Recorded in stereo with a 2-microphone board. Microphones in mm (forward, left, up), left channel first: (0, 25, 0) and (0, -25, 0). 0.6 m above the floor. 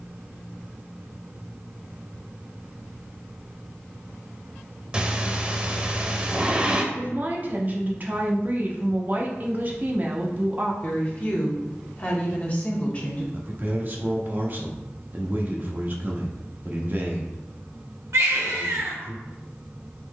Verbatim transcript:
It is my intention to try and breed from a white English female with blue eyes. Very few had even a single change of... I prepared a small parcel and waited for his coming, but in vain.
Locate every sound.
4.9 s breathing: 20° right (ahead or behind), 0.5 m
6.9 s a woman speaking: 35° right (ahead or behind), 0.7 m
10.8 s a woman speaking: 35° left (ahead or behind), 1.1 m
13.3 s a man speaking: 40° right (ahead or behind), 0.8 m
18.1 s a baby crying: 80° right, 1.9 m